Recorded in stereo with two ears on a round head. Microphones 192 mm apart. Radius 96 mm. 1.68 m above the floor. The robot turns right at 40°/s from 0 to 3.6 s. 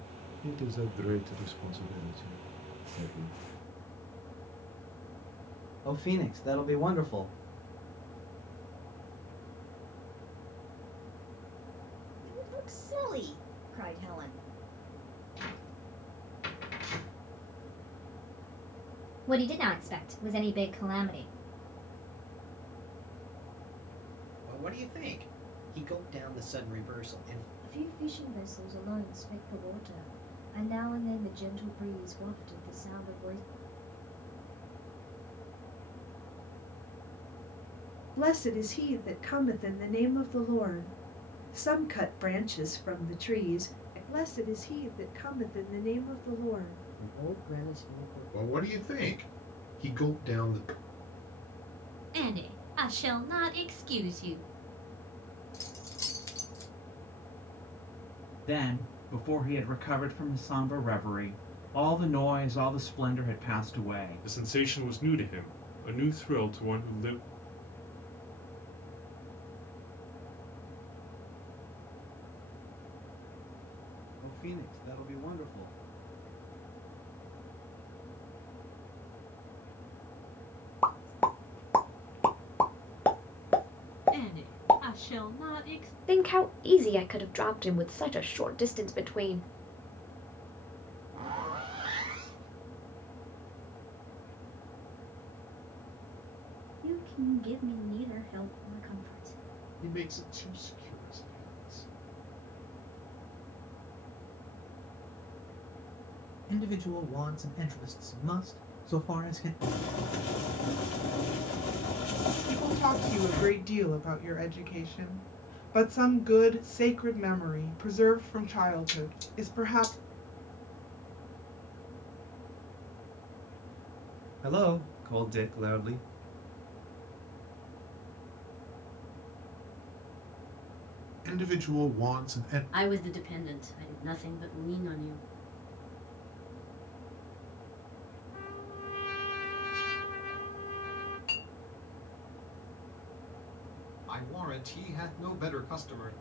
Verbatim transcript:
It is a great responsibility, Teddy. Oh, Phoenix, that'll be wonderful. You look silly, cried Helen. What he did not expect was any big calamity. Well, what do you think? He gulped down the sudden reversal and... A few fishing vessels alone speck the water, and now and then the gentle breeze wafted the sound of voices. Blessed is he that cometh in the name of the Lord. Some cut branches from the trees. Blessed is he that cometh in the name of the Lord. Old Greenwich. Well, what do you think? He gulped down the... Annie, I shall not excuse you. Then, before he had recovered from his somber reverie, all the noise, all the splendor had passed away. The sensation was new to him, a new thrill to one who lived... Oh, Phoenix, that'll be wonderful. Annie, I shall not ex- Think how easy I could have dropped him with such a short distance between. You can give me neither help nor comfort. He makes it too secure as it happens. Individual wants and interests must, so far as can... People talk to you a great deal about your education, but some good, sacred memory, preserved from childhood, is perhaps... Hello, called Dick loudly. Individual wants and... Ed- I was the dependent. I did nothing but lean on you. I warrant he hath no better customer.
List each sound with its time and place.
0.4 s a man speaking: 150° right, 0.6 m; by 3.4 s 30° right, 0.6 m
5.8 s a man speaking: 20° left (ahead or behind), 0.8 m
12.2 s a woman speaking: 20° right (ahead or behind), 1.0 m
15.4 s a cupboard door: 55° left (ahead or behind), 1.8 m
19.3 s a woman speaking: centre (ahead or behind), 0.8 m
24.5 s a man speaking: 35° right (ahead or behind), 0.9 m
27.6 s a woman speaking: 60° right (ahead or behind), 1.1 m
38.2 s a woman speaking: 45° left (ahead or behind), 1.0 m
44.1 s a woman speaking: 45° left (ahead or behind), 0.8 m
47.0 s a man speaking: 75° left (ahead or behind), 0.6 m
48.3 s a man speaking: 60° left (ahead or behind), 0.9 m
50.7 s knocking: 45° left (ahead or behind), 1.1 m
52.1 s a woman speaking: 65° right (ahead or behind), 0.8 m
55.5 s keys jangling: 15° left (ahead or behind), 0.5 m
58.5 s a woman speaking: 50° left (ahead or behind), 1.3 m
64.2 s a man speaking: 40° left (ahead or behind), 1.0 m
74.2 s a man speaking: 50° left (ahead or behind), 1.5 m
80.8 s a pop: 10° left (ahead or behind), 0.5 m
84.1 s a woman speaking: 75° left (ahead or behind), 2 m
86.1 s a woman speaking: 5° left (ahead or behind), 0.6 m
91.2 s a zipper: 25° right (ahead or behind), 0.5 m
96.8 s a woman speaking: 70° right (ahead or behind), 0.9 m
99.8 s a man speaking: 60° left (ahead or behind), 1.1 m
106.5 s a man speaking: 20° left (ahead or behind), 0.5 m
109.6 s boiling: 70° left (ahead or behind), 1.4 m
112.5 s a woman speaking: 40° left (ahead or behind), 0.9 m
118.9 s a splash: 65° left (ahead or behind), 0.7 m
124.4 s a man speaking: 55° right (ahead or behind), 0.8 m
131.2 s a man speaking: 65° right (ahead or behind), 0.8 m
132.7 s a woman speaking: 70° left (ahead or behind), 1.7 m
138.3 s a trumpet: 35° left (ahead or behind), 2 m
141.3 s a clink: 20° left (ahead or behind), 1.3 m
144.1 s a man speaking: 70° left (ahead or behind), 2 m